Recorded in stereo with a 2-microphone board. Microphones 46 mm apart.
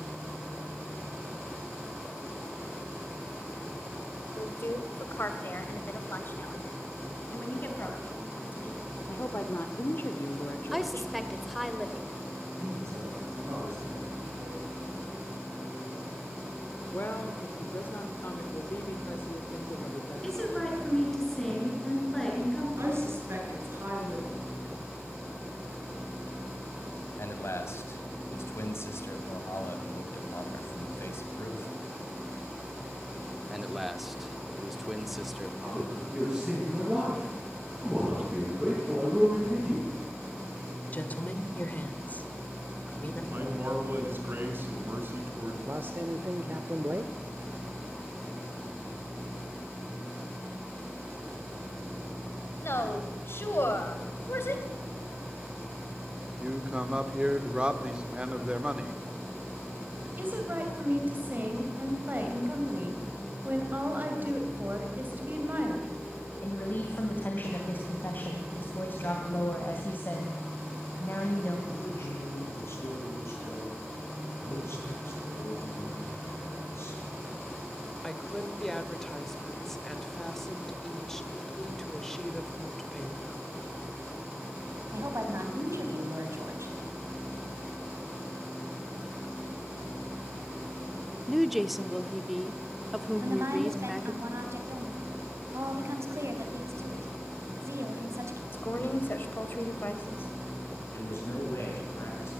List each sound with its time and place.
4.4 s a woman speaking: 50° left (ahead or behind), 1.7 m; by 8.8 s 40° left (ahead or behind), 4.5 m
9.1 s a woman speaking: 45° left (ahead or behind), 1.1 m
10.7 s a woman speaking: centre (ahead or behind), 2 m
12.6 s a man speaking: 65° right (ahead or behind), 8 m
16.9 s a woman speaking: 45° left (ahead or behind), 1.4 m
20.2 s a woman speaking: 5° left (ahead or behind), 6 m
22.8 s a woman speaking: 60° right (ahead or behind), 6.5 m
27.2 s a man speaking: 65° left (ahead or behind), 2.5 m
33.5 s a man speaking: 5° right (ahead or behind), 1.0 m
35.6 s a man speaking: 10° right (ahead or behind), 10 m
40.9 s a woman speaking: 35° left (ahead or behind), 1.8 m
43.3 s a man speaking: 50° right (ahead or behind), 4 m
45.6 s a man speaking: 50° right (ahead or behind), 1.1 m
52.6 s a woman speaking: 55° left (ahead or behind), 3 m
56.4 s a man speaking: 20° right (ahead or behind), 1.5 m
60.2 s a woman speaking: 40° right (ahead or behind), 2.5 m
66.4 s a woman speaking: 40° left (ahead or behind), 2.5 m
71.7 s a man speaking: 65° left (ahead or behind), 5.5 m
78.0 s a woman speaking: 10° left (ahead or behind), 1.7 m
84.9 s a woman speaking: 70° right (ahead or behind), 3.5 m
91.3 s a woman speaking: centre (ahead or behind), 0.7 m
93.2 s a woman speaking: 70° right (ahead or behind), 2.5 m
98.5 s a woman speaking: 45° left (ahead or behind), 2.5 m
100.9 s a man speaking: 60° left (ahead or behind), 7 m